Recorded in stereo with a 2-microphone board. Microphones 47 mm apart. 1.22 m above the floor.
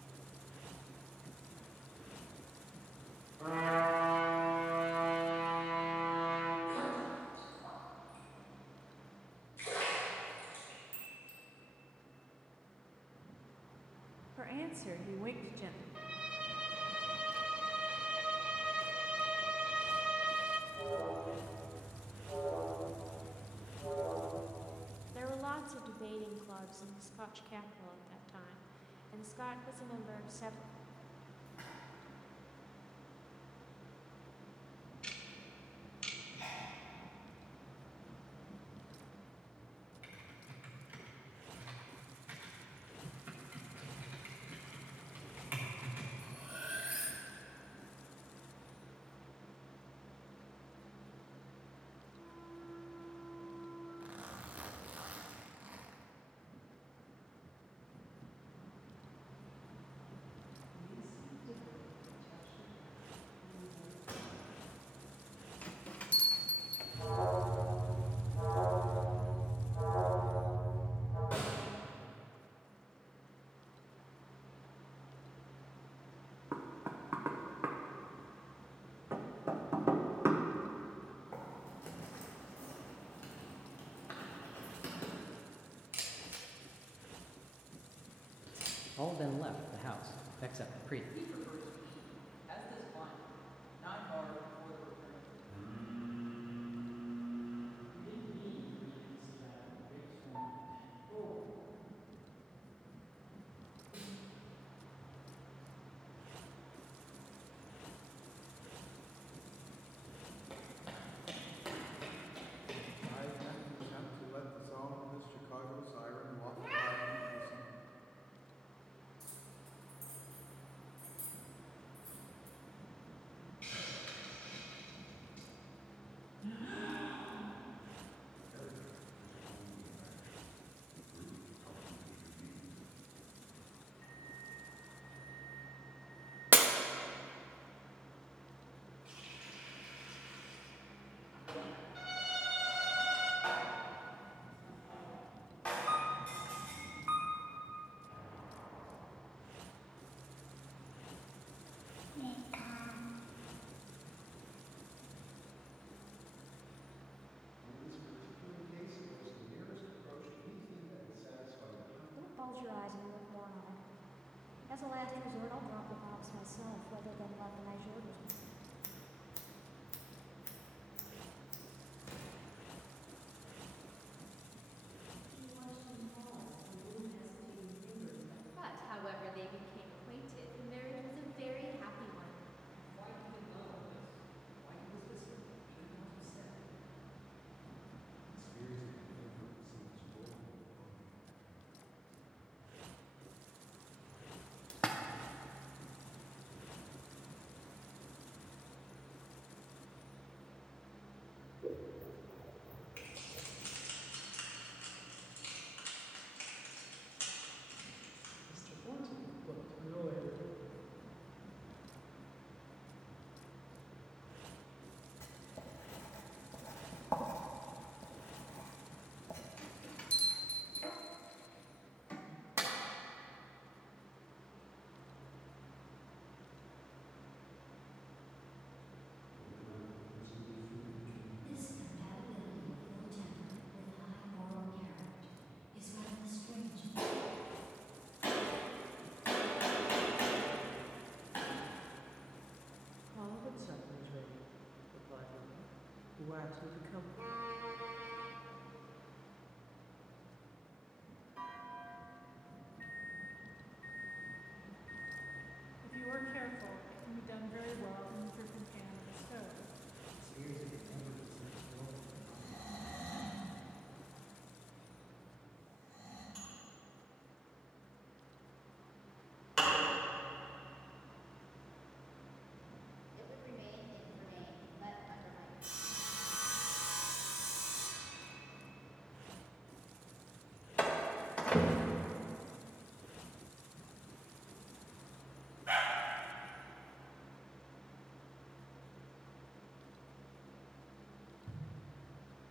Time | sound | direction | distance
3.4 | a trumpet | centre (ahead or behind) | 2 m
6.7 | a splash | 70° left (ahead or behind) | 3.5 m
10.9 | a chime | 80° left | 1.7 m
14.4 | a woman speaking | 65° right (ahead or behind) | 0.5 m
15.9 | a violin | 25° right (ahead or behind) | 0.5 m
20.7 | an alarm | 65° left (ahead or behind) | 2.5 m
25.1 | a woman speaking | 5° left (ahead or behind) | 0.5 m
31.5 | a splash | 45° left (ahead or behind) | 3 m
35.0 | ticking | 20° left (ahead or behind) | 0.7 m
36.4 | a sneeze | 65° left (ahead or behind) | 1.3 m
40.0 | typing on a keyboard | 45° right (ahead or behind) | 1.5 m
46.2 | cutlery clinking | 40° right (ahead or behind) | 2 m
52.1 | a flute | 15° left (ahead or behind) | 1.9 m
54.0 | a zipper | 35° right (ahead or behind) | 0.5 m
60.7 | a woman speaking | 75° left (ahead or behind) | 1.5 m
64.1 | a pop | 45° left (ahead or behind) | 2.5 m
65.6 | a bell | 35° left (ahead or behind) | 0.5 m
66.9 | an alarm | 65° left (ahead or behind) | 3.5 m
71.3 | a snare drum | 45° left (ahead or behind) | 2.5 m
76.5 | knocking | 65° right (ahead or behind) | 0.6 m
81.3 | writing | 65° left (ahead or behind) | 1.7 m
85.9 | a camera shutter | 50° right (ahead or behind) | 1.0 m
89.0 | a man speaking | 20° left (ahead or behind) | 0.5 m
91.1 | a woman speaking | 40° left (ahead or behind) | 1.8 m
95.5 | singing | 35° right (ahead or behind) | 2 m
97.9 | a man speaking | 70° left (ahead or behind) | 3.5 m
100.3 | a piano | 30° left (ahead or behind) | 1.9 m
103.9 | a snare drum | 35° right (ahead or behind) | 2 m
110.5 | footsteps | 5° right (ahead or behind) | 2 m
113.1 | a man speaking | 45° left (ahead or behind) | 1.1 m
116.6 | a cat meowing | centre (ahead or behind) | 0.9 m
119.2 | keys jangling | 10° left (ahead or behind) | 3 m
123.6 | a hiss | 35° left (ahead or behind) | 1.9 m
126.4 | a gasp | 40° left (ahead or behind) | 2 m
128.5 | a man speaking | 80° left | 1.8 m
134.0 | a microwave | 80° left | 3 m
136.5 | breaking glass | 40° right (ahead or behind) | 0.6 m
139.1 | a running tap | 25° right (ahead or behind) | 2.5 m
141.9 | a violin | centre (ahead or behind) | 1.5 m
143.4 | dishes clattering | 30° left (ahead or behind) | 2.0 m
145.9 | a camera shutter | 60° right (ahead or behind) | 1.1 m
148.1 | an explosion | 40° left (ahead or behind) | 3.5 m
151.9 | a child speaking | 40° left (ahead or behind) | 0.7 m
157.6 | a man speaking | 60° right (ahead or behind) | 1.9 m
162.2 | a woman speaking | 65° right (ahead or behind) | 0.8 m
168.3 | scissors | 80° left | 1.0 m
172.0 | an explosion | 70° left (ahead or behind) | 1.2 m
175.3 | a woman speaking | 55° left (ahead or behind) | 2.5 m
178.6 | a woman speaking | 5° left (ahead or behind) | 1.3 m
182.7 | a man speaking | 65° left (ahead or behind) | 3 m
188.3 | a man speaking | 20° left (ahead or behind) | 1.8 m
194.7 | a splash | 20° left (ahead or behind) | 0.6 m
201.4 | scissors | 25° right (ahead or behind) | 0.6 m
203.0 | keys jangling | 50° left (ahead or behind) | 1.5 m
208.5 | a woman speaking | 15° right (ahead or behind) | 1.9 m
215.2 | writing | 75° left (ahead or behind) | 0.8 m
219.6 | a bell | 30° left (ahead or behind) | 0.7 m
222.6 | a clap | 70° right (ahead or behind) | 1.3 m
229.4 | a man speaking | 70° left (ahead or behind) | 3.5 m
231.4 | a woman speaking | 15° left (ahead or behind) | 3 m
236.9 | a gunshot | 55° left (ahead or behind) | 3 m
243.1 | a woman speaking | 70° right (ahead or behind) | 0.7 m
247.2 | a violin | 55° right (ahead or behind) | 0.6 m
251.4 | a clunk | 25° right (ahead or behind) | 1.5 m
252.8 | a microwave | 40° left (ahead or behind) | 0.6 m
255.8 | a woman speaking | 55° left (ahead or behind) | 0.8 m
260.1 | a man speaking | 15° right (ahead or behind) | 1.6 m
262.3 | snoring | 60° left (ahead or behind) | 1.6 m
266.4 | dishes clattering | 10° left (ahead or behind) | 3 m
273.2 | a woman speaking | 80° right | 1.5 m
275.6 | sawing | 25° right (ahead or behind) | 3 m
280.8 | a door slam | 30° left (ahead or behind) | 0.8 m
285.7 | a dog barking | 45° right (ahead or behind) | 1.5 m
291.5 | a thud | 45° left (ahead or behind) | 3 m